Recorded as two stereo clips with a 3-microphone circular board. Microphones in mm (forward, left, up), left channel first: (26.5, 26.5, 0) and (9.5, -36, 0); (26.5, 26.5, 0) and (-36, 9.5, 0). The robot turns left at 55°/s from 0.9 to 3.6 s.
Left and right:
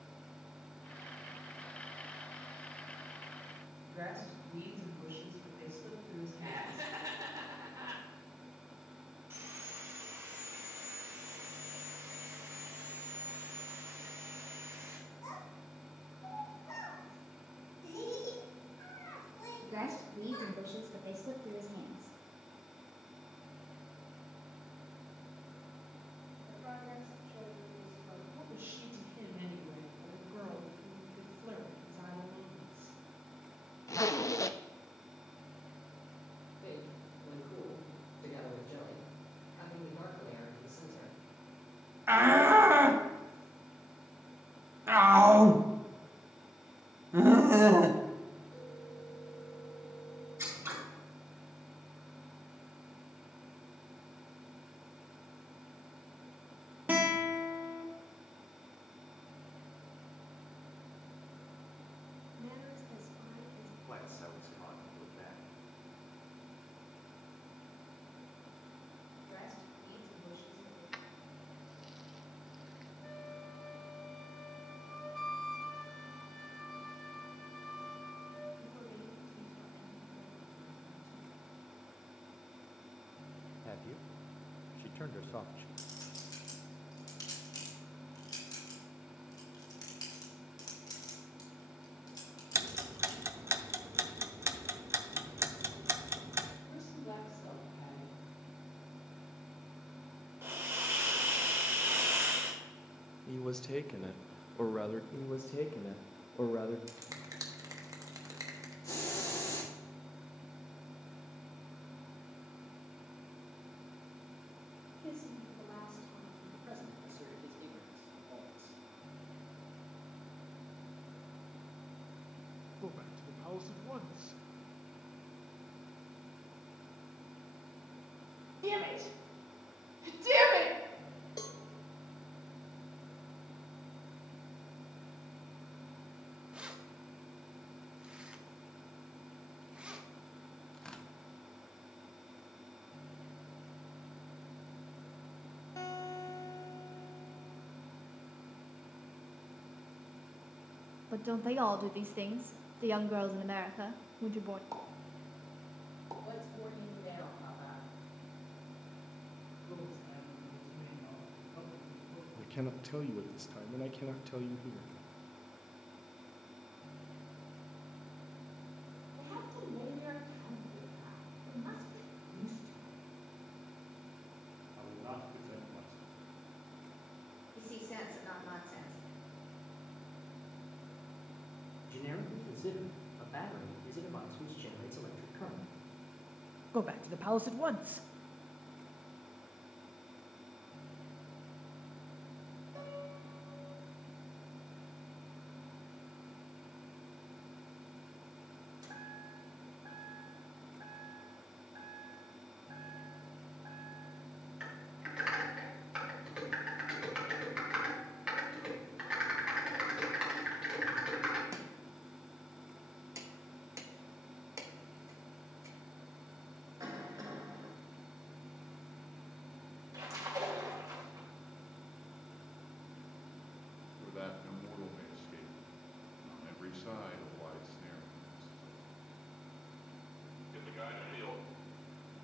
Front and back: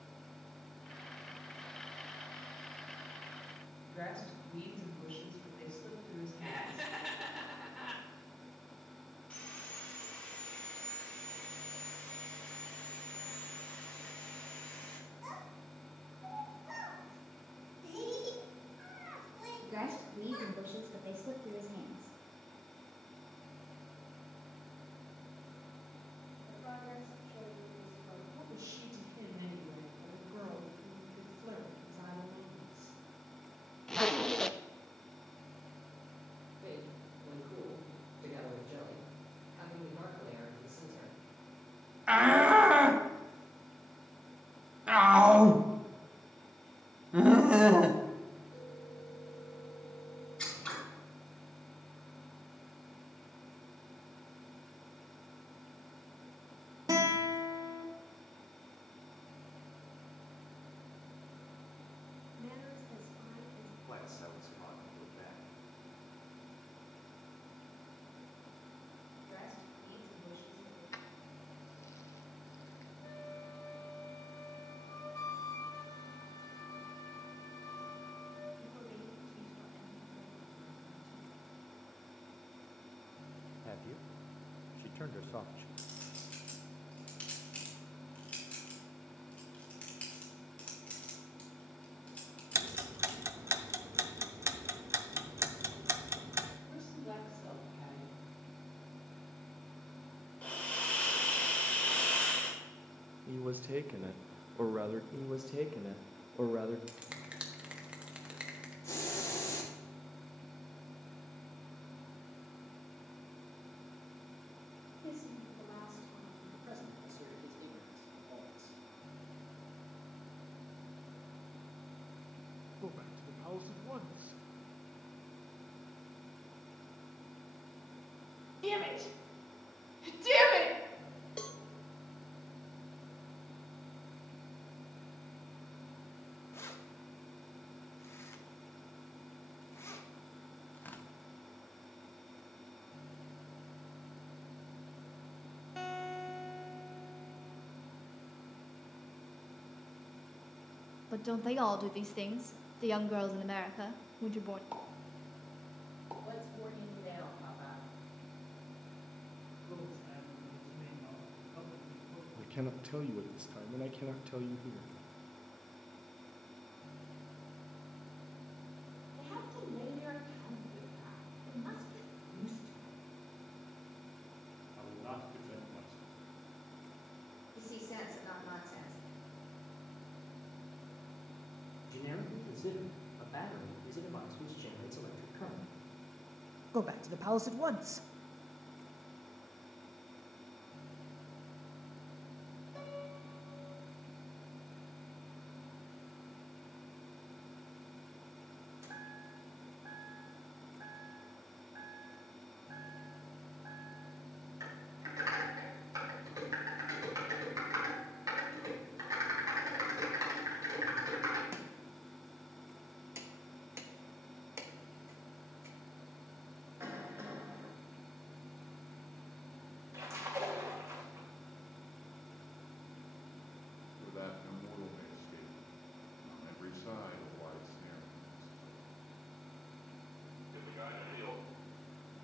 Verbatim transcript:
Grass, weeds, and bushes, but they slip through his hands. Grass, weeds, and bushes, but they slip through his hands. The progress of children is slow. What was she to him anyway, but a girl with whom he could flirt in his idle moments? Big, when cool, together with jelly, having the dark layer in the center. Ah! Ow! Flex, I was caught with that. Grass, weeds, and bushes, but they... Have you? She turned her soft cheek. Where's some black silk, Patty? He was taking it, or rather, he was taking it, or rather. Kissing for the last time. The president asserted his ignorance of all this. Go back to the palace at once. Damn it! Damn it! But don't they all do these things? The young girls in America, when you're born... What's boring you now, Papa? Go, Sam, and go to Maynard and come with me quickly. I cannot tell you at this time, and I cannot tell you here. They have to lay their account with that. They must get used to it. I will not defend myself. You see sense and not nonsense. Generically considered, a battery is a device which generates electric current. Go back to the palace at once. That no mortal may escape. On every side a wide snare messes along. Get the guy in the field.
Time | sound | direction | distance
3.8 | a woman speaking | 55° right | 4.5 m
6.4 | laughter | 80° right | 2.5 m
9.3 | sawing | 55° right | 1.8 m
15.2 | a child speaking | 110° left | 4.5 m
19.6 | a woman speaking | 125° right | 1.1 m
26.4 | a woman speaking | 30° right | 4 m
28.4 | a woman speaking | 155° right | 3 m
33.9 | a zipper | 95° left | 0.5 m
36.6 | a man speaking | 115° left | 3.5 m
42.1 | a shout | 105° right | 1.0 m
48.5 | a phone ringing | 10° left | 3.5 m
50.4 | scissors | 55° right | 4 m
56.9 | a guitar | 165° right | 1.8 m
62.4 | a woman speaking | 110° right | 1.5 m
63.9 | a man speaking | 20° left | 2.5 m
69.2 | a woman speaking | 55° left | 3.5 m
70.9 | keys jangling | 20° right | 0.7 m
73.0 | a flute | 10° right | 1.5 m
78.6 | a woman speaking | 115° left | 4.5 m
83.7 | a man speaking | 40° left | 0.5 m
85.8 | a clink | 85° left | 2 m
92.5 | ticking | 135° right | 0.6 m
96.7 | a woman speaking | 95° left | 5 m
100.4 | a hiss | 50° right | 1.6 m
103.3 | a man speaking | 155° left | 0.5 m
105.1 | a man speaking | 115° left | 0.6 m
106.9 | a finger snap | 95° right | 1.3 m
108.8 | a hiss | 55° left | 4 m
115.0 | a woman speaking | 5° left | 4 m
116.5 | a man speaking | 150° right | 1.9 m
122.8 | a man speaking | 150° right | 0.6 m
128.6 | a shout | 70° right | 2.5 m
131.4 | a cowbell | 90° left | 0.9 m
136.5 | keys jangling | 30° right | 0.9 m
140.7 | tearing paper | 5° left | 0.6 m
145.8 | a guitar | 105° left | 0.7 m
151.1 | a woman speaking | 65° right | 0.5 m
154.7 | a pop | 105° right | 1.2 m
156.2 | a woman speaking | 65° left | 4.5 m
159.7 | a woman speaking | 95° left | 5 m
162.3 | a man speaking | 160° left | 0.6 m
169.2 | a woman speaking | 85° right | 3.5 m
174.8 | a man speaking | 75° right | 1.9 m
177.6 | a woman speaking | 10° left | 3 m
181.9 | a man speaking | 20° left | 2 m
186.7 | a man speaking | 160° right | 0.5 m
192.8 | a piano | 75° right | 1.8 m
198.8 | a chime | 120° right | 1.9 m
204.6 | typing on a keyboard | straight behind | 3 m
211.5 | chopping | 130° right | 1.1 m
216.8 | a cough | 120° right | 3.5 m
219.9 | a splash | 125° right | 3 m
224.0 | a man speaking | 5° right | 1.6 m
230.5 | a man speaking | 165° left | 3.5 m